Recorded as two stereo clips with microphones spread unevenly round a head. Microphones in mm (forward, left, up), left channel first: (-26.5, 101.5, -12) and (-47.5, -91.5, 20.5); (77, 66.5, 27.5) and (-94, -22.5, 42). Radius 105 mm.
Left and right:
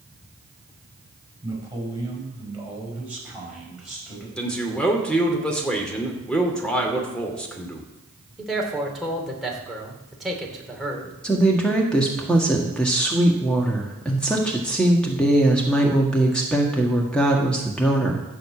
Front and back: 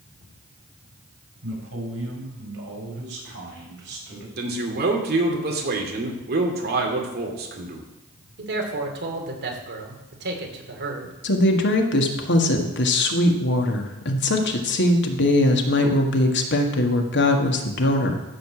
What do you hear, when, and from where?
1.4 s a man speaking: 170° right, 6 m; by 4.3 s 175° left, 6.5 m
4.4 s a man speaking: 170° left, 2.5 m
8.4 s a man speaking: 175° left, 2.5 m
11.2 s a woman speaking: straight ahead, 1.6 m